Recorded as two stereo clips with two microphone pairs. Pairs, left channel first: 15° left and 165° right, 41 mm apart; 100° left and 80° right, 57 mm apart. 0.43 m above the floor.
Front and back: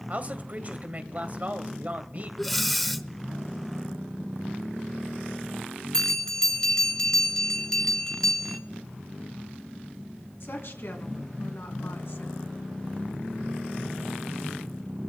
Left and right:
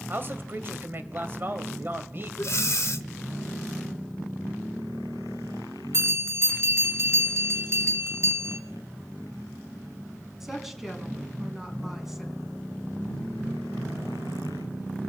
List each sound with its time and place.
0.1 s a man speaking: 120° right, 1.7 m
2.4 s breathing: 105° left, 0.8 m
5.9 s a bell: 60° right, 2.5 m
10.4 s a woman speaking: 5° left, 3.5 m